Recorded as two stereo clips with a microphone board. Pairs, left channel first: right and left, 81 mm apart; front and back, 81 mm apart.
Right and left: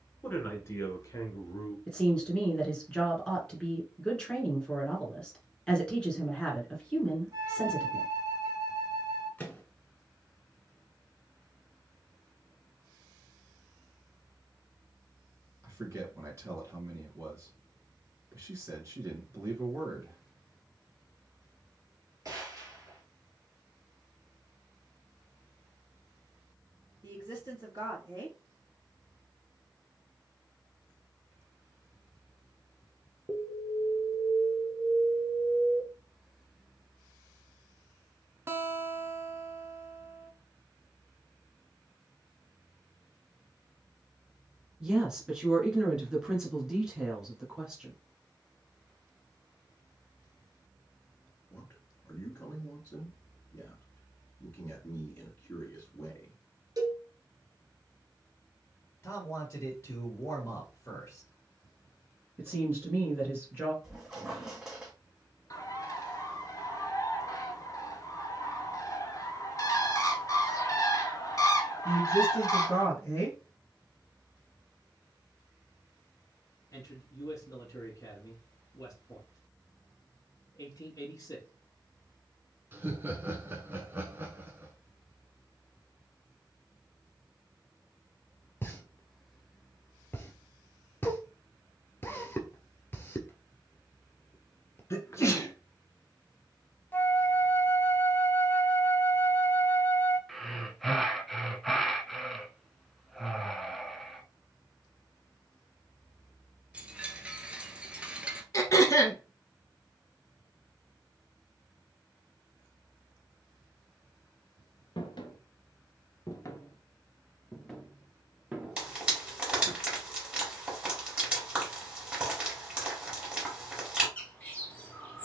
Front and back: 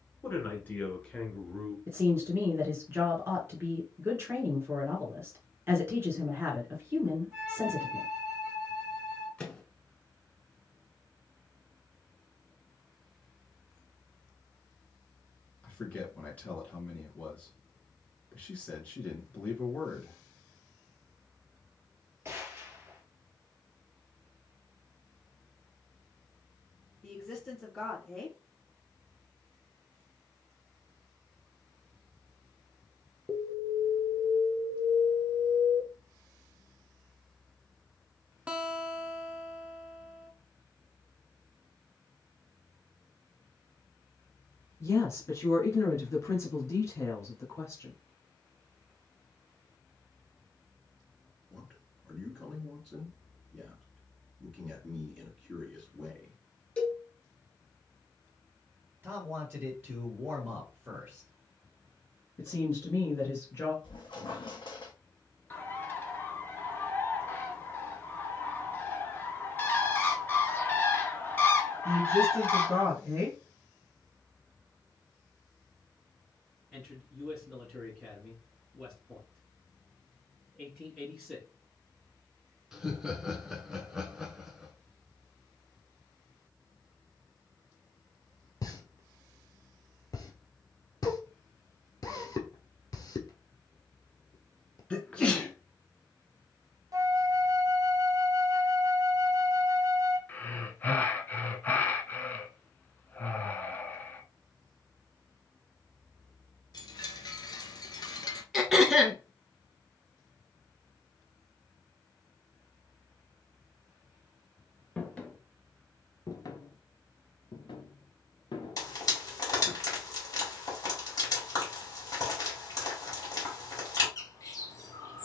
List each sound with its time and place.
0.2 s a man speaking: 40° right, 1.3 m; by 1.8 s 95° right, 1.6 m
1.9 s a woman speaking: 160° right, 1.8 m
7.3 s a flute: 95° left, 2 m
9.4 s a microwave: 60° right, 0.9 m
15.6 s a man speaking: 65° left, 1.9 m
22.2 s a gunshot: 125° left, 1.4 m
27.0 s a woman speaking: 70° left, 2.5 m
33.3 s an alarm: 45° left, 0.8 m
38.5 s a guitar: 115° left, 0.6 m
44.8 s a woman speaking: 15° left, 1.4 m
51.5 s a man speaking: 100° right, 1.8 m
56.8 s a cowbell: 70° left, 1.1 m
59.0 s a man speaking: 125° right, 1.8 m
62.4 s a woman speaking: 45° left, 2.0 m
63.8 s a squeak: 10° left, 1.9 m
65.5 s a bird: 60° right, 1.0 m
71.8 s a woman speaking: 140° right, 1.8 m
76.7 s a man speaking: 95° right, 1.3 m
82.7 s laughter: 105° left, 1.1 m
88.6 s a pop: 30° right, 1.1 m
94.9 s a sneeze: 70° right, 1.3 m
96.9 s a flute: 150° right, 0.5 m
100.3 s breathing: 5° right, 0.6 m
106.7 s a chime: 15° left, 0.6 m
108.5 s throat clearing: 100° right, 0.9 m
115.0 s footsteps: 80° right, 1.2 m; by 119.8 s 25° left, 1.8 m
118.8 s frying: 20° left, 2.5 m
124.2 s a bird: 25° right, 1.1 m